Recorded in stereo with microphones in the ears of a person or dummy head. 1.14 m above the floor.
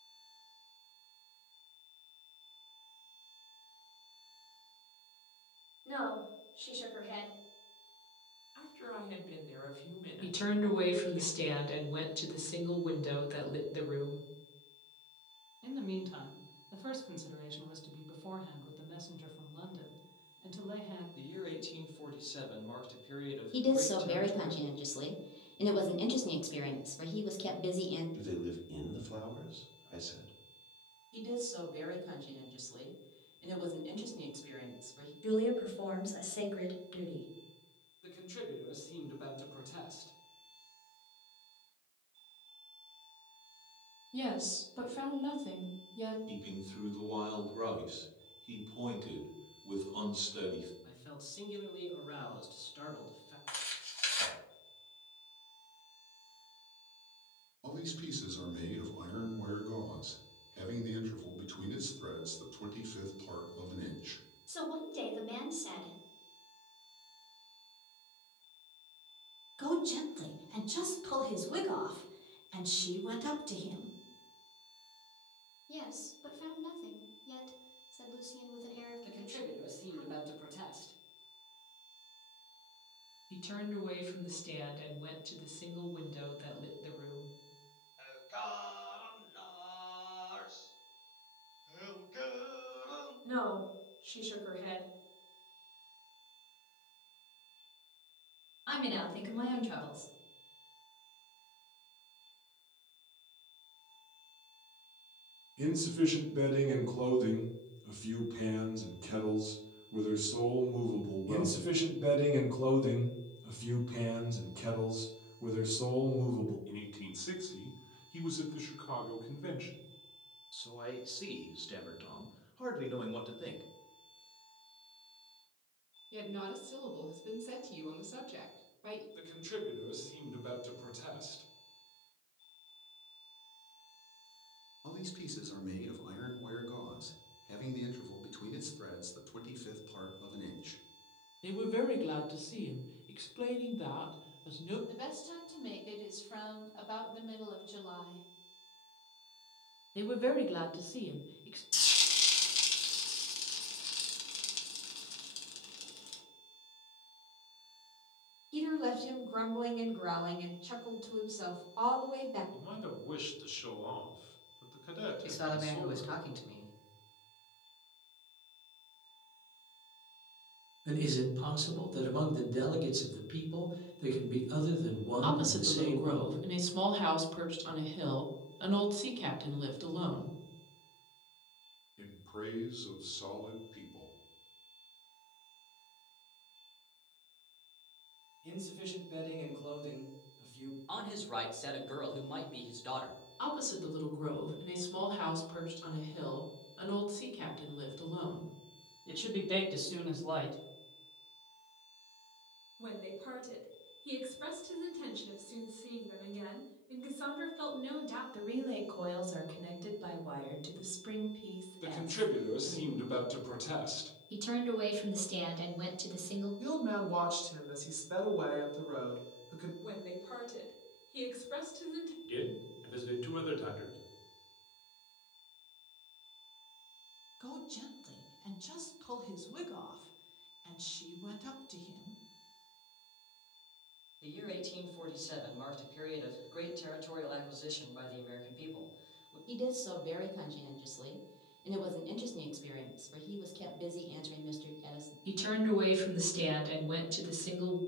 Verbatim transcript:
No, she shook her head. After I had been there a few He minutes, turned away from the stand and went to the single window that lit the room. In the meantime, the first consideration was to be beforehand with the messenger from London, and to lay hand. The year eighteen forty-seven marked a period of. He did great so very territory. conscientiously, and it was an interesting experience, for he was kept busy in. Do they live in the flowers? I said. He did so very conscientiously, and it was an interesting experience, for he. Julia performs a sacred duty. The contributors seemed bent to protest. Yes, but found nothing, yet. Peeping through the wild rice, he pointed with unsteady. I felt singularly aroused, startled. All these pieces are made of iron wire gauze, having the interval between its threads the twenty-fifth part of an inch. So one day the man said, "Go gently and just pull his wig off," and she went up to him. Yes, but found nothing, yet, said Lucien with an air of. The contributors seemed about to protest. He turned away from the stand and went to the single window that lit the room. No, she shook her head. I may now think of my own troubles. Insufficient bedding and clothing, a few pans and kettles were their sole movable wealth. Insufficient bedding and clothing, a few pans and kettles were their sole movable. In eighteen sixty, he was at the Chicago Convention. So I see, stammered Tom, hardly knowing what to think. Yet not a syllable has been said to you on the subject, right? The contributors seemed about to protest. All these pieces are made of iron wire gauze, having the interval between its threads the twenty-fifth part of an inch. They were very glad to see him, explaining that, as no... The best time to make it is from about the middle of July. They were very glad to see him, ex... Peter left him grumbling and growling and chuckled to himself all the way back. He might have wished to show off, but the cadet... He saw the man who was talking to me. And is it possible that among the delegates of the people there can be other than one? Opposite the same grove, in a small house perched on a hill, an old sea captain lived alone. In praise of solid people. Insufficient bedding and clothing, a few... On his right sat a girl who might be his daughter. Opposite the little grove, in a small house perched on a hill, an old sea captain lived alone. It should be baked as soon as light. When they parted, he expressed his intention of soon seeing them again, and Cassandra felt no doubt. The relay coils are connected by wire to the spring piece. The F. contributors seemed about to protest. He turned away from the stand and went to the single... The old man watched him as he sped away up the road. Who could... When they parted, he expressed his intention... Did, and visited two other doctors. Go gently and just pull his wig off, and she went up to him. The year eighteen forty-seven marked a period of great territorial acquisition by the American people. He did so very conscientiously, and it was an interesting experience, for he was kept busy answering Mister Edison. He turned away from the stand and went to the single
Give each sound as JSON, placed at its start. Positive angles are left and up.
{"t": 5.8, "sound": "a woman speaking", "side_deg": 10, "distance_m": 1.5}
{"t": 8.6, "sound": "a woman speaking", "side_deg": 50, "distance_m": 1.0}
{"t": 10.2, "sound": "a woman speaking", "side_deg": 55, "distance_m": 0.7}
{"t": 15.6, "sound": "a woman speaking", "side_deg": -30, "distance_m": 0.6}
{"t": 21.1, "sound": "a man speaking", "side_deg": 25, "distance_m": 0.6}
{"t": 23.5, "sound": "a woman speaking", "side_deg": 25, "distance_m": 0.6}
{"t": 28.1, "sound": "a man speaking", "side_deg": -50, "distance_m": 0.8}
{"t": 31.1, "sound": "a woman speaking", "side_deg": -65, "distance_m": 1.4}
{"t": 35.2, "sound": "a woman speaking", "side_deg": 75, "distance_m": 1.0}
{"t": 38.0, "sound": "a man speaking", "side_deg": 75, "distance_m": 0.8}
{"t": 44.1, "sound": "a woman speaking", "side_deg": 15, "distance_m": 0.8}
{"t": 46.3, "sound": "a man speaking", "side_deg": -70, "distance_m": 1.4}
{"t": 50.8, "sound": "a man speaking", "side_deg": 40, "distance_m": 1.3}
{"t": 53.5, "sound": "tearing paper", "side_deg": 10, "distance_m": 0.8}
{"t": 57.6, "sound": "a man speaking", "side_deg": -45, "distance_m": 1.0}
{"t": 64.5, "sound": "a woman speaking", "side_deg": 15, "distance_m": 1.3}
{"t": 69.6, "sound": "a woman speaking", "side_deg": -50, "distance_m": 1.1}
{"t": 75.7, "sound": "a woman speaking", "side_deg": 15, "distance_m": 1.1}
{"t": 79.0, "sound": "a man speaking", "side_deg": -40, "distance_m": 1.0}
{"t": 83.3, "sound": "a woman speaking", "side_deg": 45, "distance_m": 0.8}
{"t": 88.0, "sound": "singing", "side_deg": 20, "distance_m": 1.5}
{"t": 93.2, "sound": "a woman speaking", "side_deg": -65, "distance_m": 1.3}
{"t": 98.7, "sound": "a woman speaking", "side_deg": 25, "distance_m": 1.4}
{"t": 105.6, "sound": "a man speaking", "side_deg": -75, "distance_m": 0.6}
{"t": 111.3, "sound": "a man speaking", "side_deg": -10, "distance_m": 0.6}
{"t": 116.7, "sound": "a man speaking", "side_deg": 60, "distance_m": 0.6}
{"t": 120.5, "sound": "a man speaking", "side_deg": 0, "distance_m": 0.5}
{"t": 126.1, "sound": "a woman speaking", "side_deg": -70, "distance_m": 0.9}
{"t": 129.2, "sound": "a man speaking", "side_deg": -70, "distance_m": 1.2}
{"t": 134.8, "sound": "a man speaking", "side_deg": 75, "distance_m": 0.7}
{"t": 141.4, "sound": "a woman speaking", "side_deg": 35, "distance_m": 0.6}
{"t": 144.9, "sound": "a woman speaking", "side_deg": 20, "distance_m": 0.5}
{"t": 149.9, "sound": "a woman speaking", "side_deg": 10, "distance_m": 0.6}
{"t": 151.7, "sound": "frying", "side_deg": 55, "distance_m": 0.6}
{"t": 158.5, "sound": "a woman speaking", "side_deg": -25, "distance_m": 0.8}
{"t": 162.5, "sound": "a man speaking", "side_deg": 70, "distance_m": 0.7}
{"t": 165.2, "sound": "a man speaking", "side_deg": 55, "distance_m": 0.7}
{"t": 170.8, "sound": "a man speaking", "side_deg": -45, "distance_m": 0.8}
{"t": 175.2, "sound": "a woman speaking", "side_deg": -40, "distance_m": 0.7}
{"t": 182.0, "sound": "a man speaking", "side_deg": 20, "distance_m": 0.7}
{"t": 188.4, "sound": "a man speaking", "side_deg": -20, "distance_m": 1.1}
{"t": 190.9, "sound": "a man speaking", "side_deg": 5, "distance_m": 0.7}
{"t": 193.4, "sound": "a woman speaking", "side_deg": 75, "distance_m": 0.9}
{"t": 199.1, "sound": "a man speaking", "side_deg": -30, "distance_m": 0.7}
{"t": 202.8, "sound": "a woman speaking", "side_deg": -50, "distance_m": 0.7}
{"t": 208.3, "sound": "a woman speaking", "side_deg": -55, "distance_m": 0.7}
{"t": 211.8, "sound": "a man speaking", "side_deg": 30, "distance_m": 1.0}
{"t": 214.3, "sound": "a woman speaking", "side_deg": -80, "distance_m": 1.1}
{"t": 216.6, "sound": "a woman speaking", "side_deg": -60, "distance_m": 0.9}
{"t": 219.8, "sound": "a woman speaking", "side_deg": 15, "distance_m": 1.2}
{"t": 222.2, "sound": "a man speaking", "side_deg": 70, "distance_m": 0.9}
{"t": 227.4, "sound": "a woman speaking", "side_deg": 0, "distance_m": 0.6}
{"t": 234.2, "sound": "a man speaking", "side_deg": 20, "distance_m": 1.5}
{"t": 239.5, "sound": "a woman speaking", "side_deg": -25, "distance_m": 0.9}
{"t": 245.2, "sound": "a woman speaking", "side_deg": -65, "distance_m": 1.2}